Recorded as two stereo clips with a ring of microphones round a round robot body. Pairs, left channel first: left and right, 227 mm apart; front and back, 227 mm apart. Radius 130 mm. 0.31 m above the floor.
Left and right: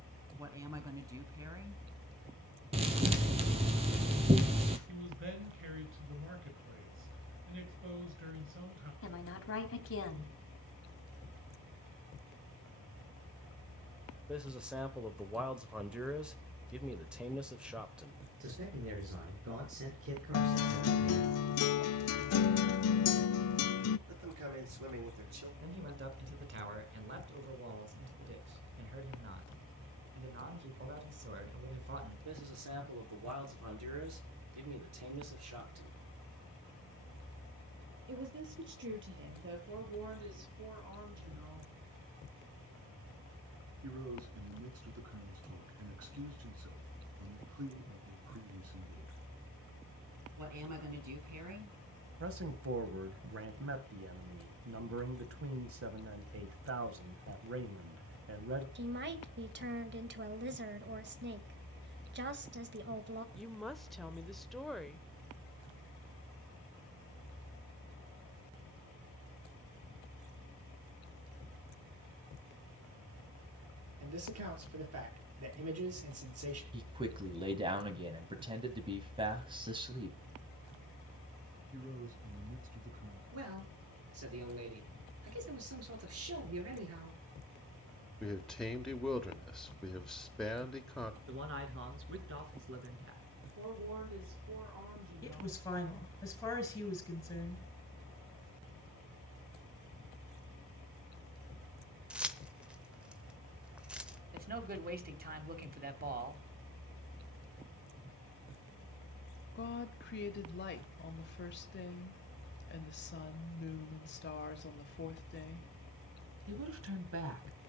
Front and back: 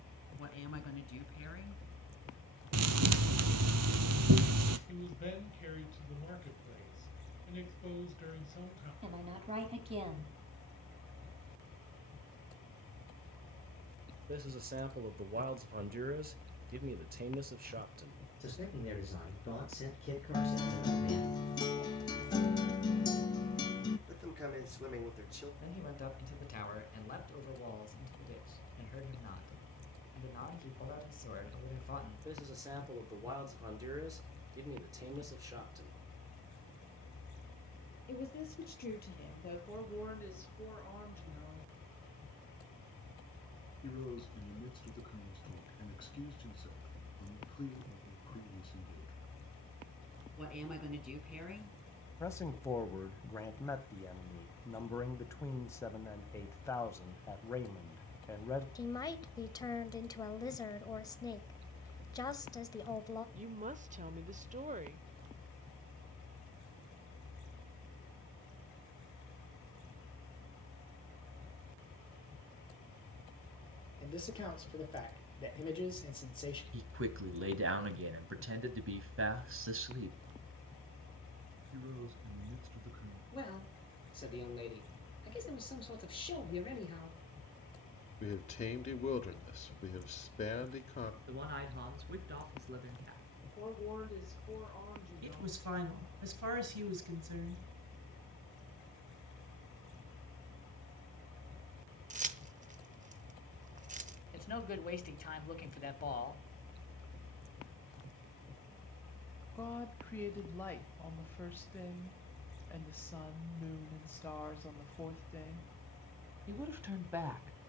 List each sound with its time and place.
0.4 s a woman speaking: 15° right, 1.9 m
2.7 s a thud: 160° right, 1.1 m
4.9 s a man speaking: 55° right, 6 m
9.0 s a woman speaking: 115° left, 3 m
14.3 s a man speaking: 175° right, 1.1 m
18.4 s a man speaking: 65° right, 6 m
20.3 s a guitar: 75° left, 0.6 m
24.1 s a man speaking: 95° right, 7 m
25.6 s a man speaking: 50° right, 4 m
32.2 s a man speaking: 105° right, 5.5 m
38.1 s a woman speaking: 50° right, 7.5 m
39.7 s a woman speaking: 80° right, 6.5 m
43.8 s a man speaking: 70° right, 4.5 m
50.4 s a woman speaking: 90° right, 8 m
52.2 s a man speaking: 75° right, 1.6 m
58.8 s a woman speaking: 70° right, 1.9 m
63.4 s a woman speaking: straight behind, 1.0 m
74.0 s a man speaking: 70° right, 7.5 m
76.7 s a man speaking: 160° right, 2.5 m
81.7 s a man speaking: 150° right, 3 m
83.3 s a man speaking: 70° right, 6.5 m
88.2 s a man speaking: 5° left, 1.4 m
91.3 s a man speaking: 135° right, 4 m
93.6 s a woman speaking: 65° right, 8 m
95.2 s a woman speaking: 170° left, 5.5 m
102.1 s keys jangling: 170° right, 1.0 m
104.3 s a man speaking: 45° right, 2.5 m
109.5 s a woman speaking: 80° left, 1.4 m
116.5 s a woman speaking: 100° right, 2.5 m